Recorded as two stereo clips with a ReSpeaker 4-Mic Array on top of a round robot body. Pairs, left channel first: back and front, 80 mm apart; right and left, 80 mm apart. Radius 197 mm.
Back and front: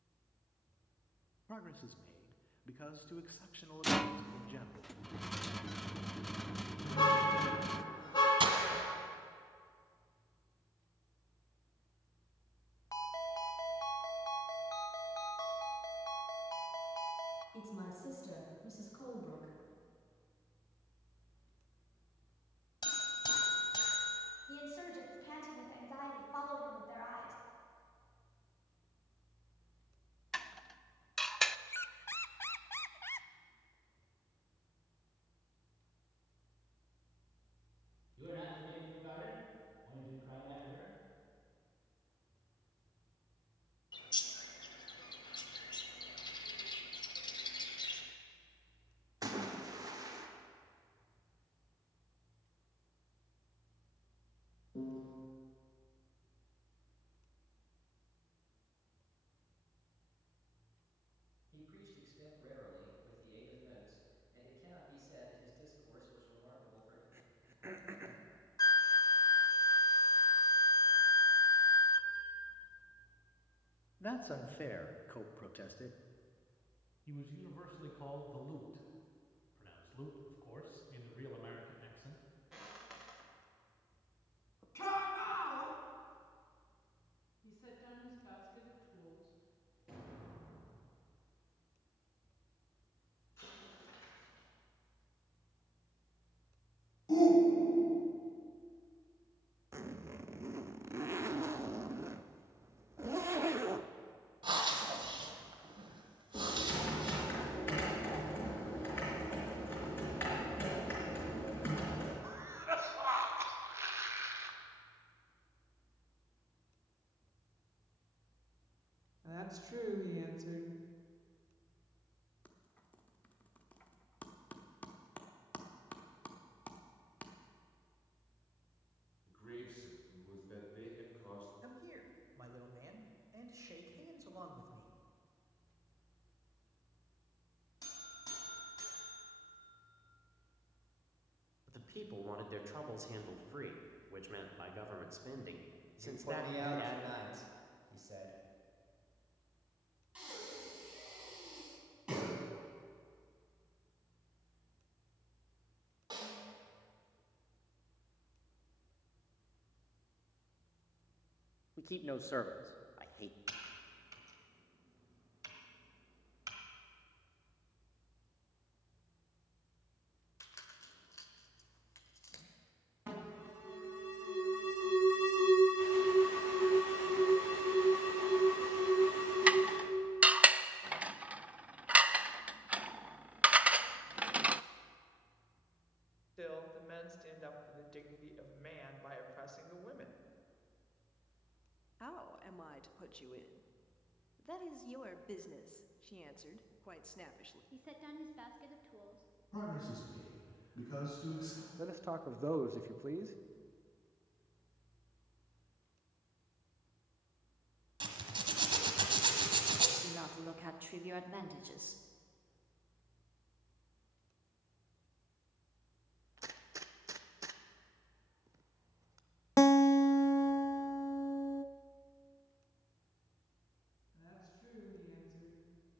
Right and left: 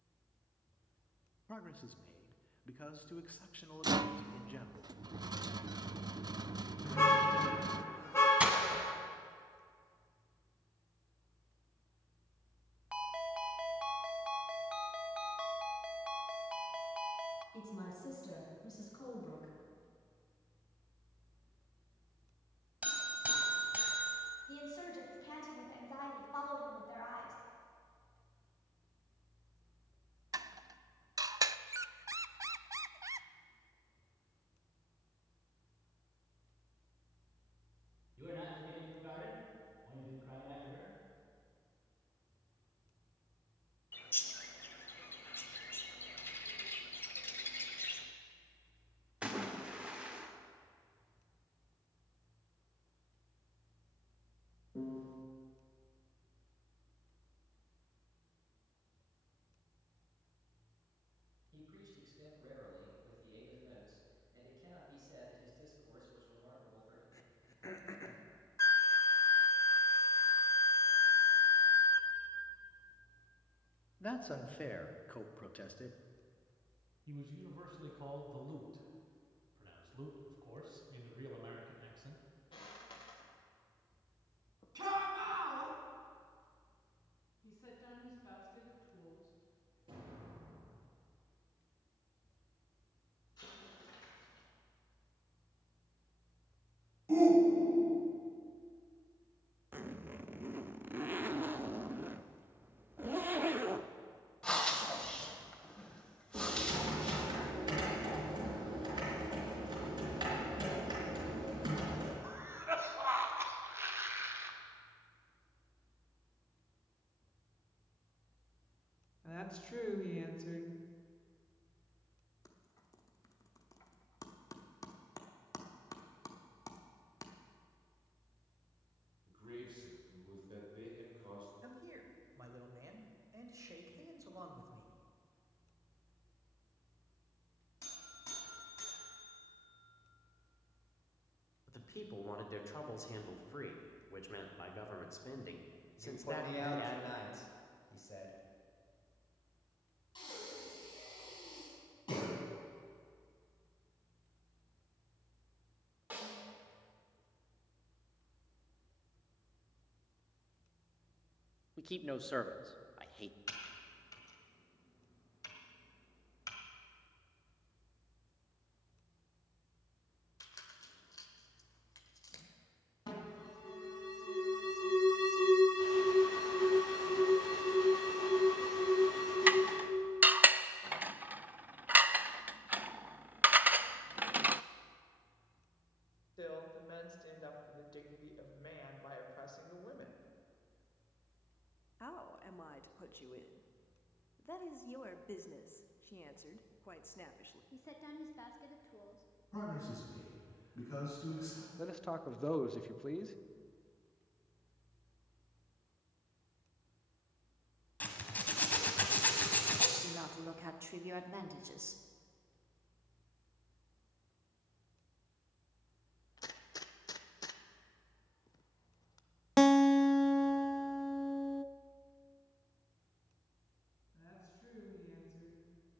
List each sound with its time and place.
1.5 s a man speaking: 140° right, 1.2 m
3.8 s a rattle: 90° left, 0.5 m
6.8 s a car horn: 150° right, 3 m
8.4 s breaking glass: 15° left, 1.4 m
12.9 s a ringtone: 165° left, 1.1 m
17.5 s a woman speaking: 125° right, 5 m
22.8 s a buzzer: 160° left, 3.5 m
24.5 s a woman speaking: 125° right, 4.5 m
30.3 s dishes clattering: 95° left, 0.6 m
31.7 s a squeak: 130° left, 0.6 m
38.2 s a man speaking: 30° left, 3.5 m
43.9 s a bird: 155° right, 1.0 m
49.2 s a splash: 20° left, 1.9 m
54.8 s a piano: 155° right, 1.9 m
61.5 s a man speaking: 55° left, 6.5 m
67.1 s throat clearing: 55° right, 1.4 m
68.6 s a flute: 145° right, 0.7 m
74.0 s a man speaking: 145° right, 1.5 m
77.1 s a man speaking: 115° left, 3 m
82.5 s footsteps: 85° right, 3 m; by 84.7 s 100° right, 2.5 m
84.8 s a shout: 120° left, 4.5 m
87.4 s a woman speaking: 130° right, 5.5 m
89.9 s an explosion: 85° left, 6 m
93.4 s an explosion: 125° right, 4.5 m
97.1 s a shout: 150° left, 2.5 m
99.7 s a zipper: 35° left, 0.8 m
104.4 s breathing: 10° right, 1.9 m
106.3 s typing on a keyboard: 115° left, 4 m
112.2 s a cough: 45° left, 2 m
119.2 s a woman speaking: 15° right, 2 m
122.5 s typing on a keyboard: 115° right, 1.3 m
129.3 s a man speaking: 105° left, 6 m
131.6 s a man speaking: 45° left, 2 m
137.8 s a buzzer: 140° right, 5 m
141.7 s a man speaking: 45° right, 2.0 m
146.0 s a man speaking: 45° right, 3 m
150.2 s breathing: 80° right, 5.5 m
156.1 s a snare drum: 25° left, 3.5 m
161.8 s a man speaking: 170° right, 1.0 m
163.5 s typing on a keyboard: 50° right, 1.6 m
170.4 s a squeak: 130° right, 1.4 m
173.1 s an alarm: 65° right, 3 m
179.5 s dishes clattering: 55° left, 0.5 m
186.4 s a woman speaking: 95° right, 2 m
192.0 s a woman speaking: 115° right, 1.1 m
197.7 s a woman speaking: 65° right, 1.5 m
199.5 s a man speaking: 140° right, 4.5 m
201.8 s a man speaking: 15° right, 1.0 m
208.0 s a zipper: 20° right, 1.1 m
210.0 s a woman speaking: 55° left, 1.4 m
216.4 s a gunshot: 50° right, 0.6 m
219.6 s a guitar: 170° right, 0.7 m
224.1 s a woman speaking: 145° right, 5 m